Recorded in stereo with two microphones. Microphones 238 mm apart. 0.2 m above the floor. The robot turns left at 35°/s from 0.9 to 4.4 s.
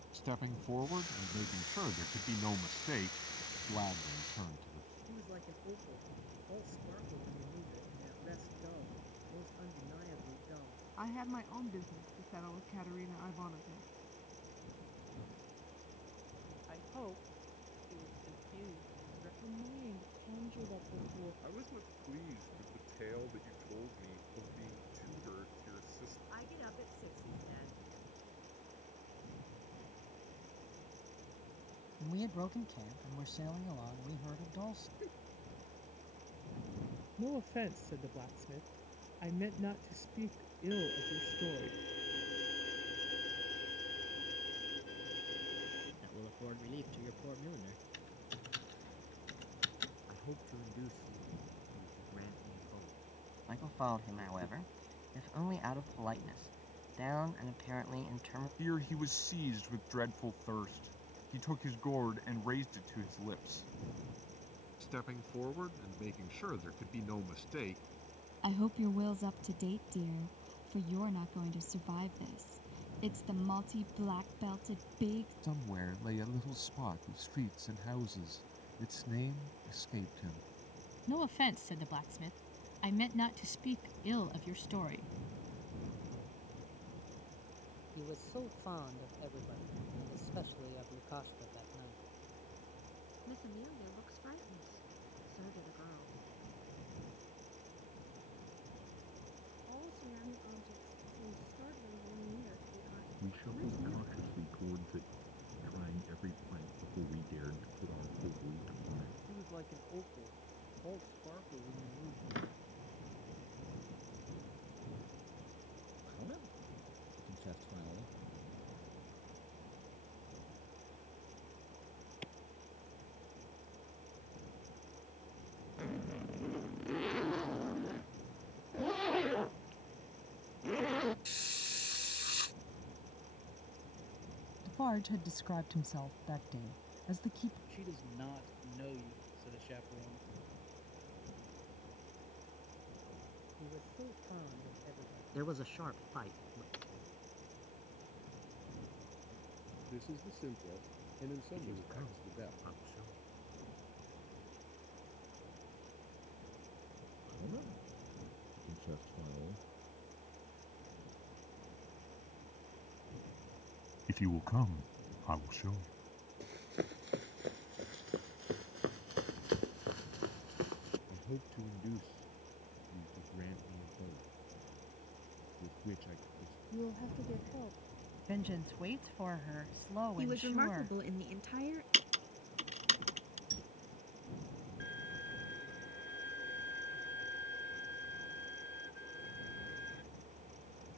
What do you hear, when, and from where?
0.1 s a man speaking: 25° right (ahead or behind); by 5.0 s 25° left (ahead or behind)
5.1 s a man speaking: 55° right (ahead or behind)
11.0 s a woman speaking: 5° left (ahead or behind)
16.7 s a woman speaking: 5° left (ahead or behind)
19.4 s a woman speaking: 40° right (ahead or behind)
21.4 s a man speaking: 50° right (ahead or behind)
26.3 s a woman speaking: 80° left
32.0 s a man speaking: 15° left (ahead or behind)
35.0 s a giggle: 60° left (ahead or behind)
37.2 s a woman speaking: 10° right (ahead or behind)
40.7 s a violin: 70° left (ahead or behind)
46.0 s a man speaking: 30° left (ahead or behind)
47.9 s typing on a keyboard: 85° left
50.1 s a man speaking: 85° left
53.5 s a man speaking: 5° right (ahead or behind)
58.6 s a man speaking: 10° left (ahead or behind)
64.8 s a man speaking: centre (ahead or behind)
68.4 s a woman speaking: 25° right (ahead or behind)
75.4 s a man speaking: 15° left (ahead or behind)
81.1 s a woman speaking: 35° left (ahead or behind)
88.0 s a man speaking: 10° left (ahead or behind)
93.3 s a woman speaking: 80° left
99.7 s a woman speaking: 40° right (ahead or behind)
103.2 s a man speaking: 80° right
109.3 s a man speaking: 10° left (ahead or behind)
112.3 s a door slam: 55° right (ahead or behind)
116.1 s a man speaking: 55° right (ahead or behind)
122.2 s a clap: 5° left (ahead or behind)
125.8 s a zipper: centre (ahead or behind)
131.2 s a hiss: 45° left (ahead or behind)
134.7 s a woman speaking: 20° left (ahead or behind)
137.7 s a man speaking: 5° left (ahead or behind)
143.6 s a man speaking: 40° right (ahead or behind)
145.3 s a man speaking: centre (ahead or behind)
146.7 s typing on a keyboard: 5° left (ahead or behind)
149.9 s a man speaking: 5° left (ahead or behind)
151.6 s a man speaking: 75° right (ahead or behind)
157.3 s a man speaking: 75° right (ahead or behind)
164.1 s a man speaking: 10° left (ahead or behind)
166.4 s running footsteps: 45° right (ahead or behind); by 171.0 s 85° right
171.1 s a man speaking: 70° left (ahead or behind)
176.7 s a woman speaking: 35° left (ahead or behind)
178.3 s a woman speaking: 5° right (ahead or behind)
180.2 s a woman speaking: 40° right (ahead or behind)
181.9 s typing on a keyboard: 30° right (ahead or behind)
183.5 s a squeak: 25° right (ahead or behind)
184.8 s a violin: 50° left (ahead or behind)